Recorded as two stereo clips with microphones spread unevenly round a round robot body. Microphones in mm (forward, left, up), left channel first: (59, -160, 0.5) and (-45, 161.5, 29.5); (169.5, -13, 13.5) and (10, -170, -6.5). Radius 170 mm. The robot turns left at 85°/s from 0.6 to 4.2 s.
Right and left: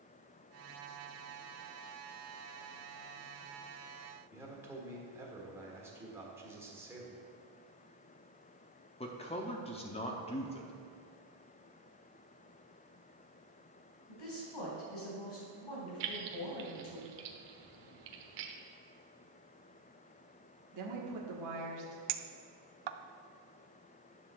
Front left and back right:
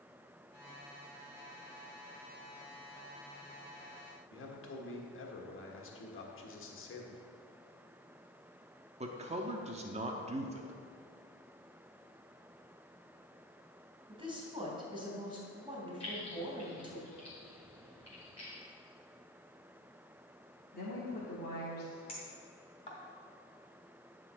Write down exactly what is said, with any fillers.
You haven't told me ever when I asked you about Jesus' sailing. But color does not do that. This foot is the most wonderful boring tool. Then we put the wires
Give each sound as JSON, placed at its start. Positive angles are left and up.
{"t": 4.3, "sound": "a man speaking", "azimuth_deg": 25, "distance_m": 1.5}
{"t": 9.0, "sound": "a man speaking", "azimuth_deg": -120, "distance_m": 0.7}
{"t": 14.1, "sound": "a woman speaking", "azimuth_deg": -65, "distance_m": 3.5}
{"t": 16.0, "sound": "keys jangling", "azimuth_deg": 120, "distance_m": 1.0}
{"t": 20.7, "sound": "a woman speaking", "azimuth_deg": 95, "distance_m": 1.7}
{"t": 22.1, "sound": "a clink", "azimuth_deg": 120, "distance_m": 0.6}